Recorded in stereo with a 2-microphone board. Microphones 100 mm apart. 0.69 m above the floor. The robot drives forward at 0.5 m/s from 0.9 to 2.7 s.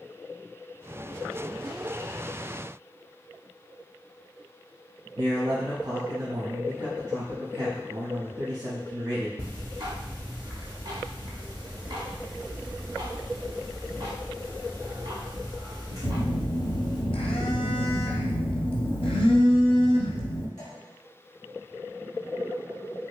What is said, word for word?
Near eleven o'clock in the morning, we cut the Tropic of Capricorn on the thirty-seventh meridian.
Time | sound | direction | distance
5.2 | a man speaking | 40° right (ahead or behind) | 0.9 m
9.4 | ticking | 45° right (ahead or behind) | 1.2 m
16.0 | a phone buzzing | 70° left (ahead or behind) | 0.6 m
20.6 | dripping | 35° left (ahead or behind) | 1.8 m